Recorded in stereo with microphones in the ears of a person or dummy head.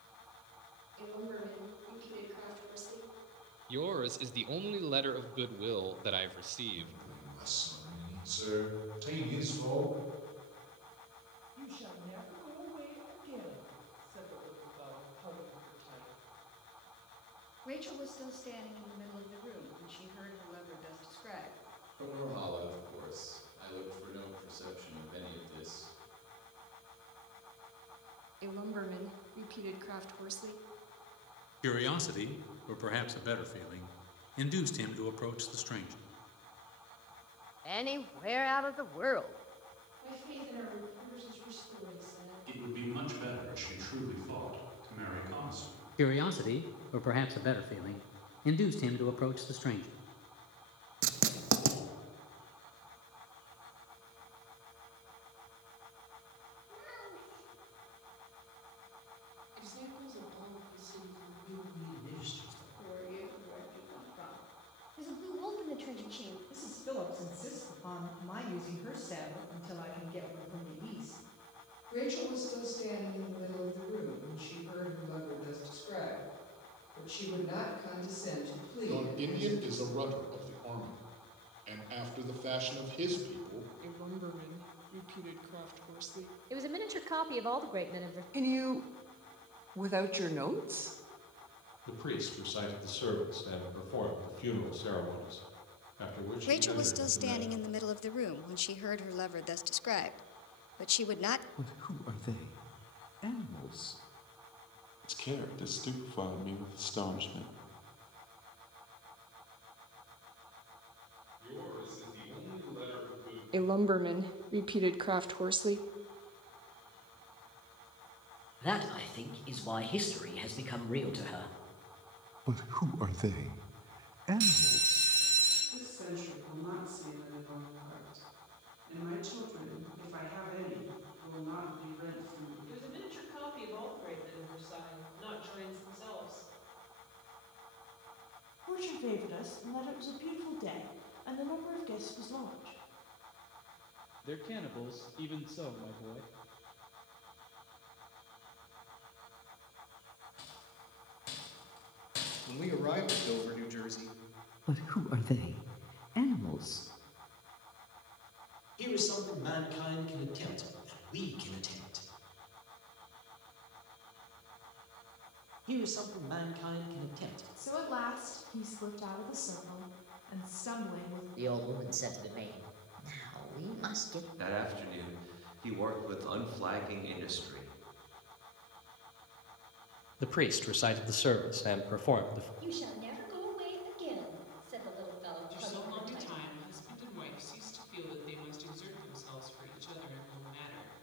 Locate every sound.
1.0 s a woman speaking: 90° right, 8 m; by 3.1 s 85° right, 9.5 m
3.7 s a man speaking: 45° right (ahead or behind), 0.6 m
6.8 s a man speaking: 80° right, 6 m
11.6 s a woman speaking: 30° right (ahead or behind), 3 m
17.6 s a woman speaking: 5° left (ahead or behind), 2 m
22.0 s a man speaking: 60° right (ahead or behind), 3.5 m
28.4 s a woman speaking: 75° right (ahead or behind), 1.5 m
31.6 s a man speaking: 60° left (ahead or behind), 1.1 m
37.6 s a woman speaking: 5° left (ahead or behind), 0.5 m
40.0 s a woman speaking: 65° right (ahead or behind), 5.5 m
42.5 s a man speaking: 85° right, 7 m
46.0 s a man speaking: 60° left (ahead or behind), 0.6 m
51.0 s writing: 60° right (ahead or behind), 0.6 m
56.7 s a child speaking: 5° right (ahead or behind), 2.5 m
59.6 s a woman speaking: 75° right (ahead or behind), 6 m
61.4 s a woman speaking: 30° left (ahead or behind), 5.5 m
62.8 s a woman speaking: 35° left (ahead or behind), 2.0 m
65.0 s a woman speaking: centre (ahead or behind), 1.9 m
66.5 s a woman speaking: 10° left (ahead or behind), 1.9 m
71.9 s a woman speaking: 40° left (ahead or behind), 7 m
78.9 s a man speaking: 40° right (ahead or behind), 2.5 m
83.8 s a woman speaking: 45° right (ahead or behind), 1.5 m
86.5 s a woman speaking: 20° right (ahead or behind), 0.9 m
88.3 s a woman speaking: 15° right (ahead or behind), 1.0 m
91.9 s a man speaking: 85° left, 1.6 m
96.5 s a woman speaking: 75° left (ahead or behind), 0.5 m
101.6 s a man speaking: 25° left (ahead or behind), 0.8 m
105.0 s a man speaking: 25° left (ahead or behind), 1.5 m
111.4 s a man speaking: 15° right (ahead or behind), 5 m
113.5 s a woman speaking: 25° right (ahead or behind), 0.6 m
118.6 s a man speaking: 5° left (ahead or behind), 1.6 m
122.5 s a man speaking: 20° right (ahead or behind), 0.6 m
124.4 s a bell: 65° right (ahead or behind), 2.5 m
125.7 s a woman speaking: 80° right, 4 m
132.7 s a woman speaking: 5° left (ahead or behind), 5.5 m
138.7 s a woman speaking: 75° left (ahead or behind), 1.6 m
144.2 s a man speaking: 20° left (ahead or behind), 0.9 m
150.4 s a rattle: 50° left (ahead or behind), 1.9 m
152.5 s a man speaking: 50° left (ahead or behind), 1.9 m
154.7 s a man speaking: 15° left (ahead or behind), 0.6 m
158.8 s a man speaking: 80° left, 6 m
165.7 s a man speaking: 70° right (ahead or behind), 1.0 m
167.6 s a woman speaking: 75° left (ahead or behind), 1.8 m
171.4 s a man speaking: 45° right (ahead or behind), 1.6 m
174.4 s a man speaking: 75° right (ahead or behind), 2.5 m
180.2 s a man speaking: 35° left (ahead or behind), 0.7 m
182.6 s a woman speaking: 55° right (ahead or behind), 3.5 m
185.5 s a woman speaking: 65° left (ahead or behind), 5.5 m